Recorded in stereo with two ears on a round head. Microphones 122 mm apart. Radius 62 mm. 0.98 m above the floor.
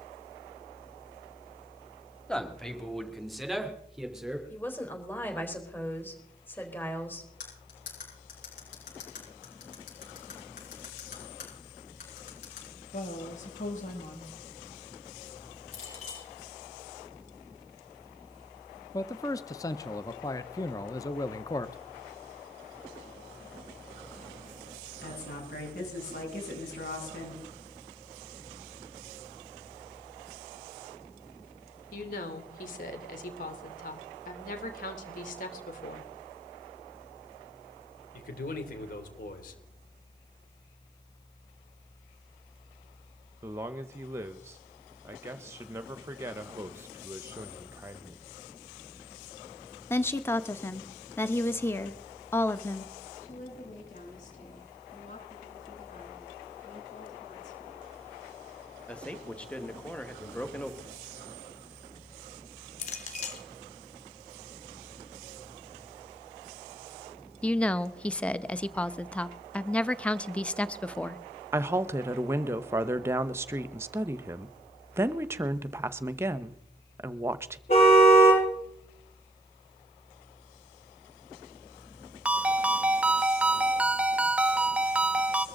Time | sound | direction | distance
2.3 | a man speaking | 5° left (ahead or behind) | 2.5 m
4.5 | a woman speaking | 15° left (ahead or behind) | 4 m
7.4 | cutlery clinking | 60° left (ahead or behind) | 9 m
12.9 | a woman speaking | 60° left (ahead or behind) | 2 m
15.7 | a clink | 55° left (ahead or behind) | 9 m
18.9 | a man speaking | 25° left (ahead or behind) | 0.7 m
25.0 | a woman speaking | 90° left | 8.5 m
31.9 | a woman speaking | 70° left (ahead or behind) | 3.5 m
38.1 | a man speaking | 70° left (ahead or behind) | 3 m
43.4 | a man speaking | 20° right (ahead or behind) | 0.9 m
49.9 | a woman speaking | 20° left (ahead or behind) | 1.3 m
53.2 | a woman speaking | 70° left (ahead or behind) | 10 m
58.9 | a man speaking | 10° left (ahead or behind) | 1.6 m
62.8 | a clink | 50° left (ahead or behind) | 2 m
67.4 | a woman speaking | 10° left (ahead or behind) | 0.7 m
71.5 | a woman speaking | 20° right (ahead or behind) | 0.8 m
77.7 | a car horn | 45° left (ahead or behind) | 8.5 m
82.2 | a ringtone | 10° right (ahead or behind) | 0.8 m